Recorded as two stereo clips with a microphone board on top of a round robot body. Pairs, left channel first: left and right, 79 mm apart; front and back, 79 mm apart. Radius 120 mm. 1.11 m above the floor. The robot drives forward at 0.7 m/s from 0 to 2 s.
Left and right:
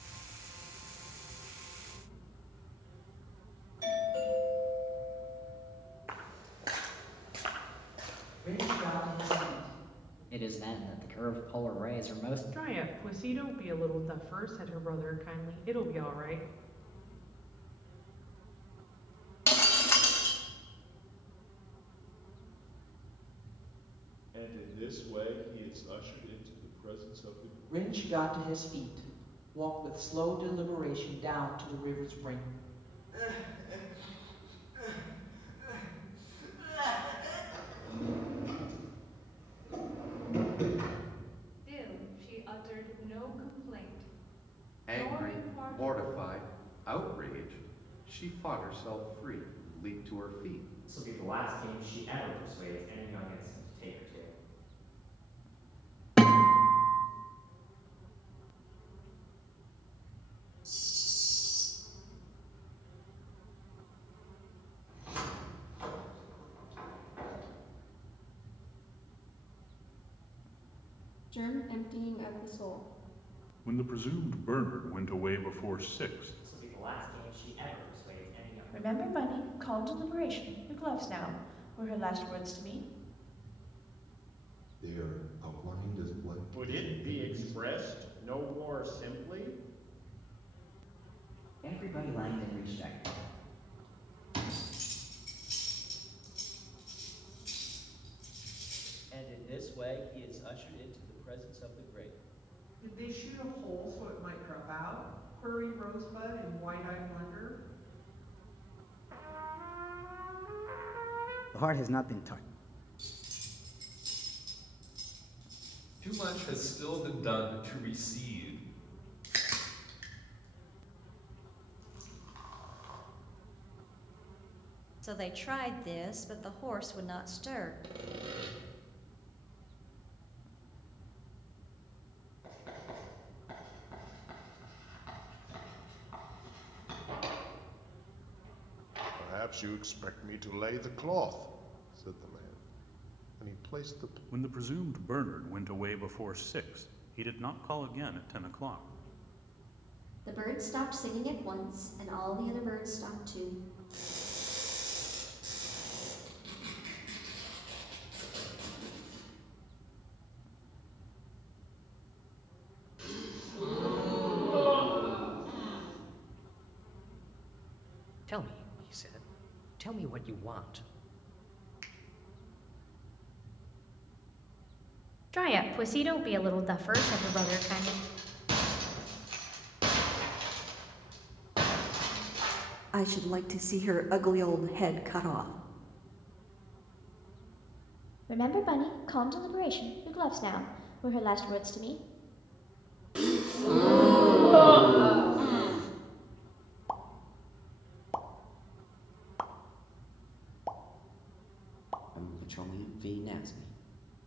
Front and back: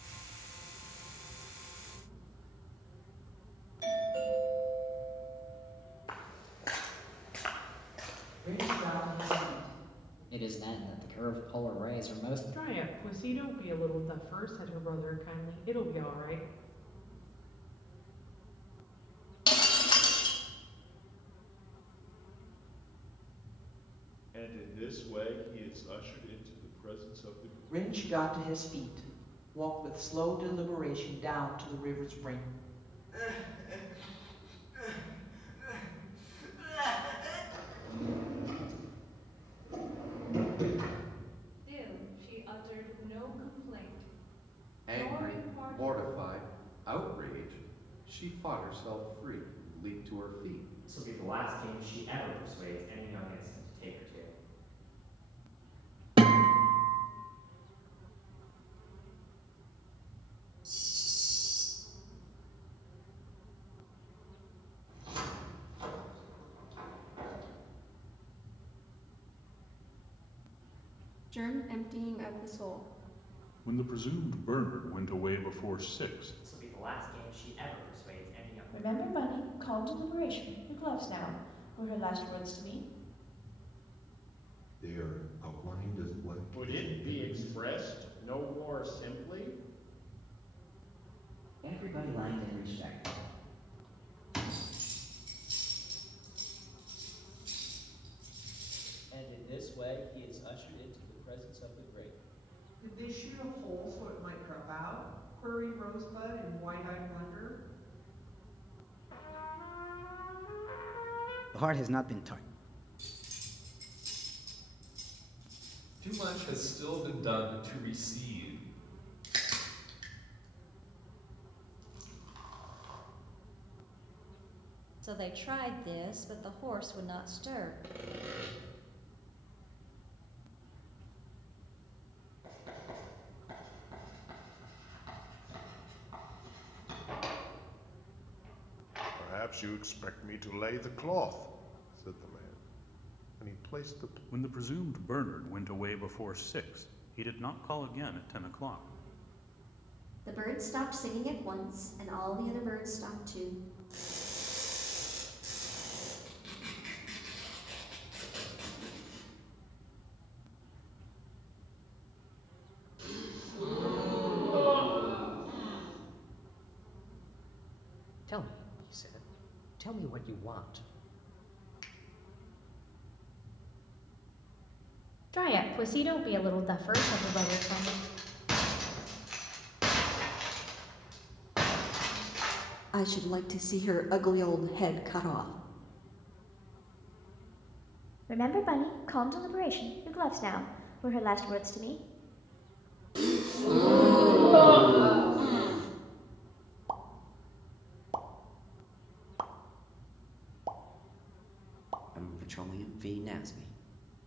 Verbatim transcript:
British dropped in his faint. It is then that the curved polar rays are most. Try it, Pussy. Don't be a little duffer, said her brother kindly. It'll be all right. And in this way he is ushered into the presence of the Grinch. Grinch got to his feet, walked with slow deliberation down to the river's brink. Still she uttered no complaint. Angry, mortified, outraged, she fought herself free and leaped to her feet. This will be the last game she ever persuades any young innocent to take her to. Germ emptying of the soul. When the presumed bird went away before six. This will be the last game she ever persuades any young. Remember money, calm deliberation, your gloves now, were her last words to me. They are outlined as blank. Would it be expressed no more simply? Everybody Langdon respected. And in this way he is ushered into the presence of the great. Did they shoot a hole so it might drop out? Queried Rosebud in wide-eyed wonder. The heart has not been torn. Too much has still been done to recede. So they tried this, but the horse would not stir. Perhaps you expect me to lay the cloth, said the man. And he placed the... When the presumed Bernard went away before six, he did not call again at ten o'clock. The bird stopped singing at once, and all the other birds stopped too. Tell me, he said. Tell me what you want. Dry up, Pussy. Don't be a little duffer, said her brother kindly. I should like to see her ugly old head cut off. Remember, Bunny, calm deliberation, your gloves now, were her last words to me. I'm Petroleum V. Nasty.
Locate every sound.
3.8 s a doorbell: 140° right, 6.5 m
6.1 s footsteps: 25° right, 1.4 m; by 9.4 s 115° right, 2 m
8.4 s a woman speaking: 175° right, 7 m
10.3 s a man speaking: 20° left, 1.7 m
12.5 s a woman speaking: 10° right, 1.7 m
19.5 s breaking glass: 30° left, 1.1 m
24.3 s a man speaking: 75° right, 2.5 m
27.7 s a woman speaking: 105° right, 3 m
33.1 s crying: 100° right, 4.5 m
37.5 s a drawer: 150° right, 7.5 m
41.7 s a woman speaking: 175° right, 4.5 m
44.9 s a man speaking: 165° left, 2.5 m
50.9 s a man speaking: 150° right, 5 m
56.2 s a guitar: 175° left, 0.7 m
60.6 s a rattle: 150° right, 3.5 m
64.9 s a cupboard door: 160° right, 2.5 m
71.3 s a woman speaking: 90° left, 1.1 m
73.7 s a man speaking: 25° left, 1.1 m
76.4 s a man speaking: 95° right, 4 m
78.7 s a woman speaking: straight ahead, 2 m
84.8 s a man speaking: 70° right, 4 m
86.5 s a man speaking: 35° right, 2 m
91.6 s a man speaking: 165° left, 2.5 m
93.0 s an alarm clock: 95° right, 1.8 m
94.5 s keys jangling: 175° left, 5.5 m
99.1 s a man speaking: 10° left, 2 m
102.8 s a woman speaking: 150° right, 6 m
109.1 s a trumpet: 30° right, 0.8 m
111.5 s a man speaking: 100° left, 0.5 m
113.0 s keys jangling: 125° right, 2.5 m
116.0 s a man speaking: 160° left, 3 m
119.2 s a crack: 150° right, 1.7 m
125.0 s a woman speaking: straight behind, 1.1 m
127.8 s sawing: 115° right, 1.3 m
132.4 s writing: 160° right, 5.5 m
137.1 s a drawer: 95° right, 2 m
139.2 s a man speaking: 55° right, 0.8 m
144.3 s a man speaking: 45° right, 0.7 m
150.3 s a woman speaking: 125° right, 2.5 m
153.9 s crushing: 125° right, 3 m
156.2 s tearing paper: 100° right, 4.5 m
163.0 s a gasp: 170° right, 3.5 m
168.3 s a man speaking: straight ahead, 0.9 m
171.8 s a finger snap: 35° right, 1.2 m
175.3 s a woman speaking: straight ahead, 1.2 m
176.9 s breaking glass: 95° right, 2.5 m
182.9 s a woman speaking: 30° right, 1.2 m
188.3 s a woman speaking: 60° left, 1.0 m
193.2 s a gasp: 165° right, 0.6 m
196.9 s a pop: 170° left, 0.6 m
202.2 s a man speaking: 90° left, 1.1 m